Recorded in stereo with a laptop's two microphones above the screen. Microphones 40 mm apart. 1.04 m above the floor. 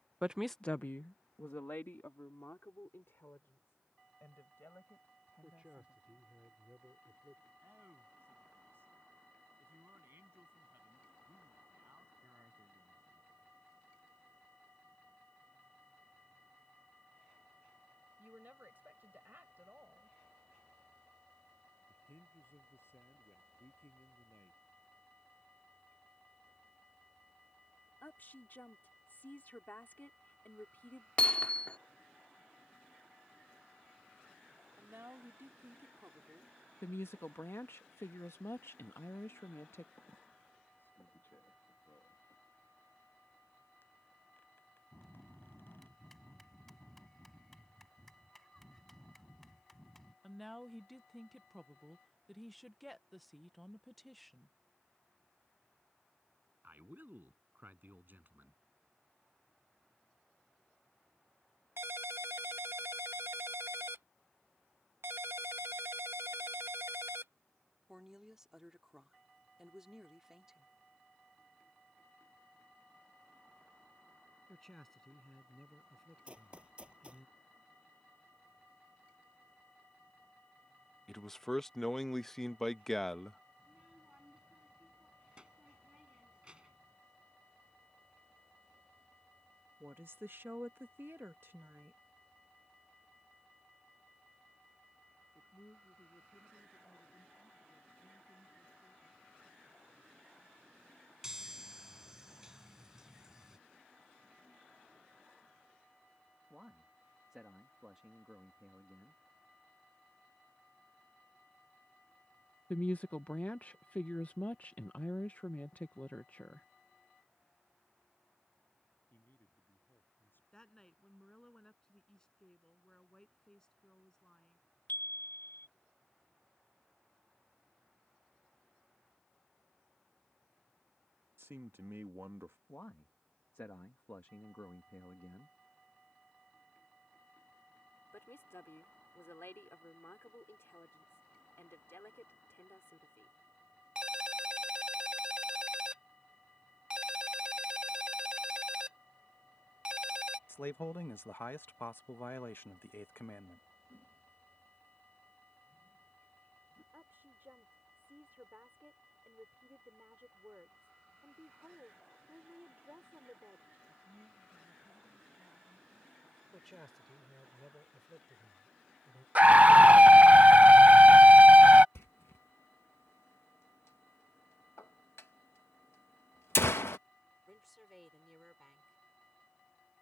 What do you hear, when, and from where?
0.2 s a woman speaking: 30° right (ahead or behind); by 6.2 s 70° left (ahead or behind)
5.4 s a man speaking: 30° right (ahead or behind)
7.6 s a man speaking: 65° right (ahead or behind)
12.2 s a man speaking: 75° right (ahead or behind)
18.2 s a woman speaking: 50° right (ahead or behind)
21.9 s a man speaking: 70° left (ahead or behind)
28.0 s a woman speaking: 50° left (ahead or behind)
31.2 s hammering: 30° left (ahead or behind)
34.8 s a woman speaking: 80° right
36.8 s a woman speaking: 80° left
40.0 s a squeak: 55° left (ahead or behind)
44.9 s a bell: 5° left (ahead or behind)
50.2 s a woman speaking: centre (ahead or behind)
56.6 s a man speaking: 50° right (ahead or behind)
61.8 s a ringtone: 80° right
67.9 s a woman speaking: 10° right (ahead or behind)
74.5 s a man speaking: 5° left (ahead or behind)
76.3 s running footsteps: 25° right (ahead or behind)
81.1 s a man speaking: 10° left (ahead or behind)
83.6 s a child speaking: 25° right (ahead or behind)
89.8 s a woman speaking: 65° right (ahead or behind)
95.3 s a man speaking: 65° left (ahead or behind)
101.2 s a chime: 15° right (ahead or behind)
106.5 s a man speaking: 15° right (ahead or behind)
112.7 s a woman speaking: 35° left (ahead or behind)
119.1 s a man speaking: 55° left (ahead or behind)
120.5 s a woman speaking: 15° left (ahead or behind)
124.9 s a chime: 50° left (ahead or behind)
131.4 s a man speaking: 80° right
132.7 s a man speaking: 60° left (ahead or behind)
138.1 s a woman speaking: 80° left
143.9 s a ringtone: 25° right (ahead or behind)
150.5 s a man speaking: 55° left (ahead or behind)
153.9 s a whoosh: 50° left (ahead or behind)
156.9 s a woman speaking: 55° right (ahead or behind)
163.9 s a man speaking: 55° right (ahead or behind)
166.5 s a man speaking: 5° left (ahead or behind)
169.3 s a scream: 40° right (ahead or behind)
171.9 s a door slam: 80° left
177.4 s a woman speaking: centre (ahead or behind)